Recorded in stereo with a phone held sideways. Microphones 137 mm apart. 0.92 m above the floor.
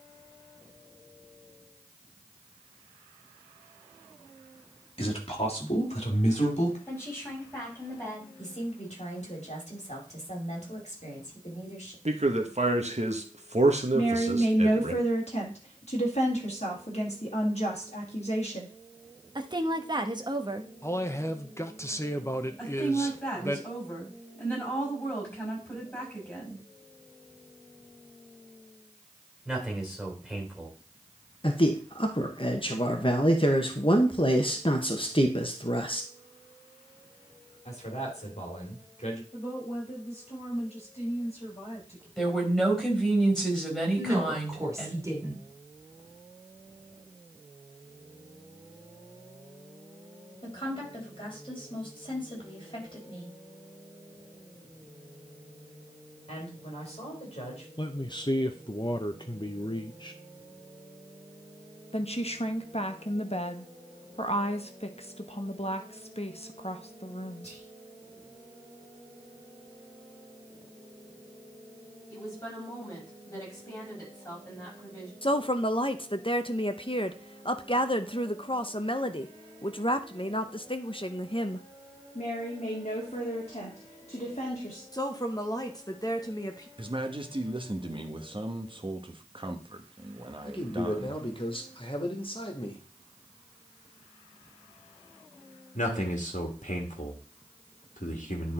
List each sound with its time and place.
5.0 s a man speaking: 45° left (ahead or behind), 2.5 m; by 6.8 s 55° left (ahead or behind), 3 m
6.9 s a woman speaking: 20° left (ahead or behind), 5 m
8.4 s a woman speaking: 55° left (ahead or behind), 3 m
12.1 s a man speaking: 55° right (ahead or behind), 1.3 m
13.9 s a woman speaking: 50° left (ahead or behind), 2.0 m
19.4 s a woman speaking: 30° right (ahead or behind), 1.0 m
20.8 s a man speaking: 20° left (ahead or behind), 0.7 m
22.6 s a woman speaking: 15° left (ahead or behind), 6.5 m
29.4 s a man speaking: centre (ahead or behind), 3.5 m
31.4 s a man speaking: 40° left (ahead or behind), 0.9 m
37.6 s a man speaking: 55° left (ahead or behind), 3 m
39.3 s a woman speaking: 50° left (ahead or behind), 5 m
42.2 s a woman speaking: 5° left (ahead or behind), 4 m
44.0 s a woman speaking: 25° right (ahead or behind), 2.5 m
50.4 s a woman speaking: 40° left (ahead or behind), 4 m
56.3 s a man speaking: 45° left (ahead or behind), 3.5 m
57.8 s a man speaking: 35° left (ahead or behind), 0.5 m
61.9 s a woman speaking: 50° left (ahead or behind), 1.0 m
67.4 s whispering: 50° left (ahead or behind), 4.5 m
72.1 s a woman speaking: 20° left (ahead or behind), 6 m
75.2 s a woman speaking: 40° left (ahead or behind), 0.6 m
82.2 s a woman speaking: 50° left (ahead or behind), 1.7 m
84.9 s a woman speaking: 30° left (ahead or behind), 0.8 m
86.8 s a man speaking: 40° right (ahead or behind), 1.1 m
90.5 s a man speaking: 40° left (ahead or behind), 1.5 m
95.8 s a man speaking: 65° left (ahead or behind), 1.4 m